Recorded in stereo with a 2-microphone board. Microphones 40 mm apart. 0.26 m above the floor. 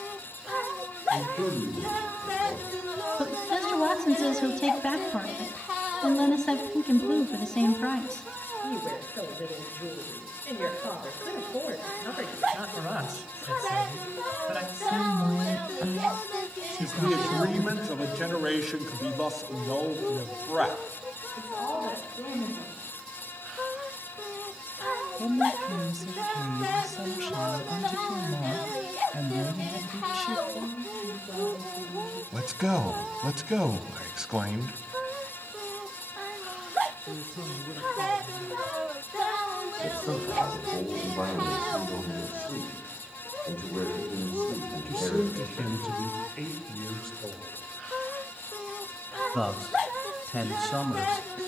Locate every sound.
1.1 s a man speaking: 65° left (ahead or behind), 8 m
3.2 s a woman speaking: 20° left (ahead or behind), 1.4 m
8.6 s a woman speaking: 40° left (ahead or behind), 4 m
12.5 s a man speaking: 10° right (ahead or behind), 2.0 m
14.7 s a woman speaking: 15° right (ahead or behind), 1.0 m
16.8 s a man speaking: centre (ahead or behind), 1.7 m
21.4 s a woman speaking: 70° left (ahead or behind), 8 m
25.2 s a woman speaking: centre (ahead or behind), 0.9 m
30.5 s a woman speaking: 75° left (ahead or behind), 5.5 m
32.3 s a man speaking: 20° right (ahead or behind), 1.1 m
37.1 s a man speaking: 60° left (ahead or behind), 2.5 m
39.8 s a man speaking: 55° left (ahead or behind), 9 m
44.9 s a man speaking: 10° left (ahead or behind), 5 m
49.3 s a man speaking: 5° left (ahead or behind), 0.9 m